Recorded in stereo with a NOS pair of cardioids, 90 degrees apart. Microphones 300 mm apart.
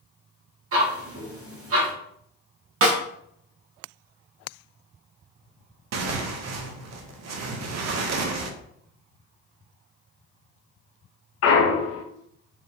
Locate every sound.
0.7 s ticking: 50° right, 1.6 m
2.8 s a snare drum: 45° right, 1.4 m
5.9 s tearing paper: 60° right, 0.8 m
11.4 s a clunk: 50° left, 0.8 m